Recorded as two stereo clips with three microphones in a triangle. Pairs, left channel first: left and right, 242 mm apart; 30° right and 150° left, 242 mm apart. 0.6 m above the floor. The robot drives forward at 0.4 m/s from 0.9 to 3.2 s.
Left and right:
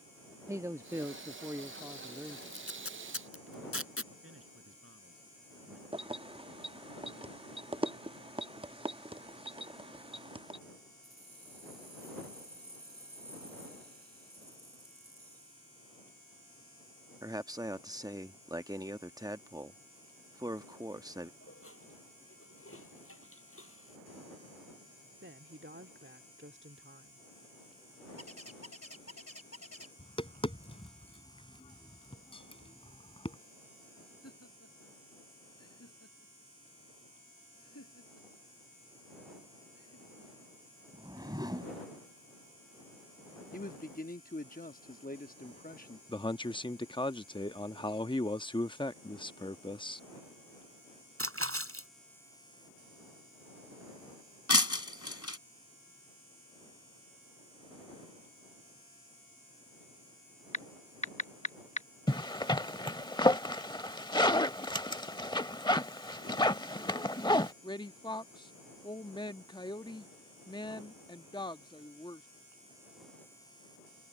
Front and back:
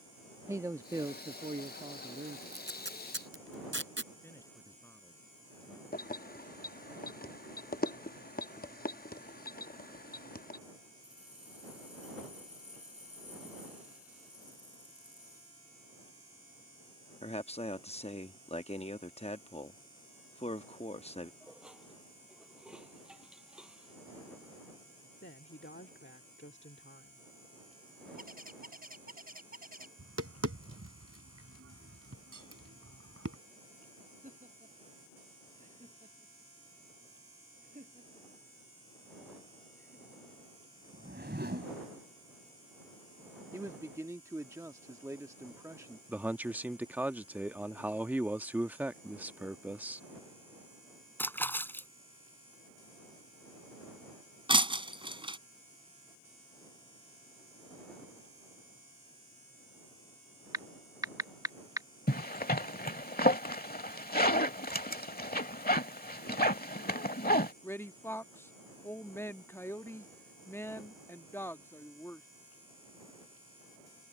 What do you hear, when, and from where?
0.5 s a man speaking: 150° right; by 2.4 s 170° right
2.5 s tape being pulled: 110° left; by 4.0 s 115° left
4.1 s a man speaking: 110° right
5.9 s keys jangling: 35° right
11.0 s keys jangling: 40° right
17.2 s a man speaking: 35° right
21.4 s dishes clattering: 65° left
25.2 s a woman speaking: 65° right
28.2 s a bird: 100° left
30.0 s tapping: 155° left
34.2 s laughter: 90° left
40.9 s a whoosh: 165° right
43.5 s a man speaking: 80° left
46.1 s a man speaking: 80° left
51.2 s a splash: 110° right
54.5 s breaking glass: 80° left
60.5 s typing on a keyboard: 95° left
62.1 s a zipper: 15° left
67.6 s a woman speaking: 40° left